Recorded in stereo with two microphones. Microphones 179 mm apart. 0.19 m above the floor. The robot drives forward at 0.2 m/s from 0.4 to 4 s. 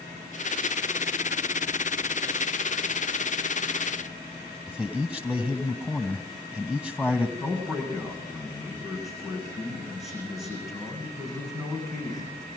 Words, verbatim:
They each lay hid in a corner, and each fired at... Don't break out when the birds fledge you in submissive tone, because there's no occasion.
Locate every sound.
4.7 s a man speaking: 5° right (ahead or behind), 1.5 m
7.4 s a man speaking: centre (ahead or behind), 9.5 m